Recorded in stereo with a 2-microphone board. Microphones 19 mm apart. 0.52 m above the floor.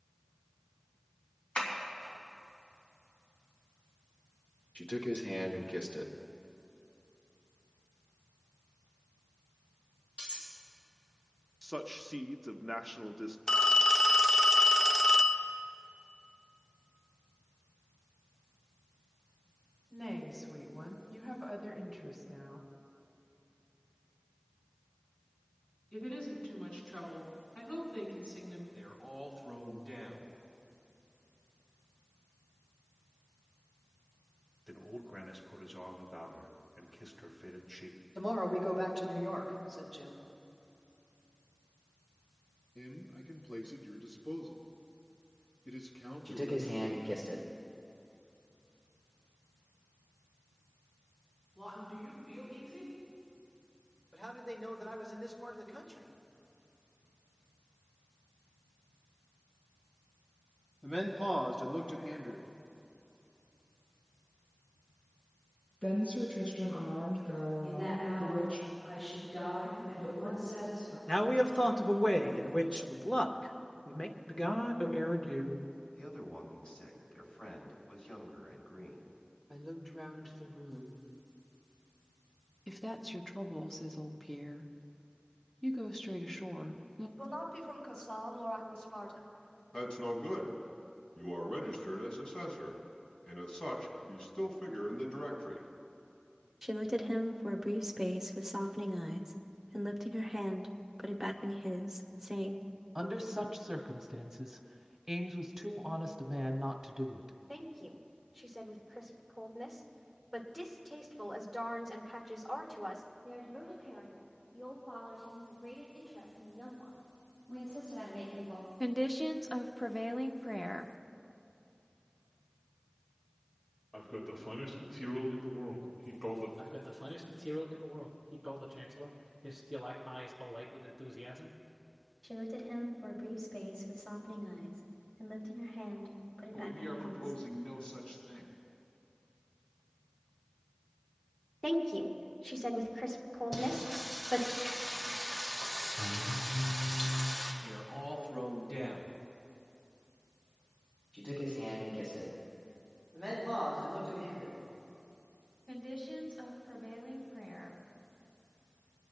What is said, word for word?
She took his hand and kissed it. Such seeds of national dis... Nay, sweet one, you have other interests now. If it isn't too much trouble, I hope they can sing them They're All Thrown Down. Then old Grannis put his arm about her and kissed her faded cheek. Tomorrow we go back to New York, said Jim. Him I can place at your disposal. It is Count... She took his hand and kissed it. Lawton, do you feel easy? But how did they know that I was in this part of the country? The men paused and looked at Andrew. Then Sir Tristram alarmed Garland. In that hour I should die and at once satisfied. Now we have thought of a way in which, with luck, we make the god of Eridu. The other walking stick, their friend, was younger and green. I looked round the room. If that's your trouble, says old Pierre, you go straight ashore. Look. Will not be from Casal nor Aquasparta. That's not good. You are registered as assessor, and as such, you still figure in the directory. She looked at him for a brief space with softening eyes, and lifting her hand, put it back in his, saying, Under such circumstances, Ames was too honest a man not to do it. Thank you, she said with crisp coldness. But distasteful as darns and patches are to us, there is Rhoda Perriman. The old father seems the greatest interest in the young one. We insisted on making both. Conditions of prevailing prayer. I've got the finest material in the world. He called it. I've got the finest material in the world. He called the Chancellor, his still-eyed eyes alight with enthusiasm. She looked at him for a brief space with softening eyes, and lifting her hand, put it back in his. We are proposing no such thing. Thank you, she said with crisp coldness, but... They're all thrown down. She took his hand and kissed it. The men paused and looked at Andrew. Conditions of prevailing prayer.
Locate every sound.
1.6 s tapping: 70° left (ahead or behind), 3.5 m
4.8 s a man speaking: 60° left (ahead or behind), 1.7 m
10.2 s cutlery clinking: 80° left, 4.5 m
11.6 s a man speaking: 5° right (ahead or behind), 0.7 m
13.5 s a phone ringing: 35° left (ahead or behind), 0.5 m
19.9 s a woman speaking: 5° left (ahead or behind), 2.5 m
25.9 s a woman speaking: 80° left, 5.5 m
28.7 s a man speaking: 45° left (ahead or behind), 3 m
34.7 s a man speaking: 5° right (ahead or behind), 2 m
38.1 s a woman speaking: 45° left (ahead or behind), 3 m
42.8 s a man speaking: 50° left (ahead or behind), 2.0 m
46.2 s a man speaking: 45° left (ahead or behind), 1.3 m
51.5 s a woman speaking: 30° left (ahead or behind), 4.5 m
54.1 s a man speaking: 25° left (ahead or behind), 2 m
60.8 s a man speaking: 60° left (ahead or behind), 2.5 m
65.8 s a woman speaking: 75° left (ahead or behind), 4 m
67.6 s a woman speaking: 5° left (ahead or behind), 5.5 m
71.1 s a man speaking: 45° left (ahead or behind), 0.9 m
74.3 s a woman speaking: 40° left (ahead or behind), 1.5 m
76.0 s a man speaking: 75° left (ahead or behind), 5.5 m
79.5 s a woman speaking: 20° left (ahead or behind), 2.5 m
82.7 s a woman speaking: 20° left (ahead or behind), 1.0 m
87.2 s a woman speaking: 65° left (ahead or behind), 2.5 m
89.7 s a man speaking: 60° left (ahead or behind), 2.5 m
96.6 s a woman speaking: 20° right (ahead or behind), 1.0 m
103.0 s a woman speaking: 20° right (ahead or behind), 1.3 m
107.5 s a woman speaking: centre (ahead or behind), 1.8 m
113.2 s a woman speaking: 20° left (ahead or behind), 2.5 m
117.5 s a woman speaking: 60° left (ahead or behind), 4 m
118.8 s a woman speaking: 15° left (ahead or behind), 0.7 m
123.9 s a man speaking: 20° left (ahead or behind), 2.5 m
126.6 s a man speaking: 10° right (ahead or behind), 4 m
132.2 s a woman speaking: 60° left (ahead or behind), 3 m
136.5 s a man speaking: 70° left (ahead or behind), 4.5 m
141.6 s a woman speaking: 25° left (ahead or behind), 1.5 m
143.5 s singing: 15° left (ahead or behind), 2 m
147.6 s a man speaking: 65° left (ahead or behind), 3 m
151.1 s a man speaking: 75° left (ahead or behind), 3.5 m
153.1 s a man speaking: 35° left (ahead or behind), 5.5 m
155.7 s a woman speaking: 75° left (ahead or behind), 3.5 m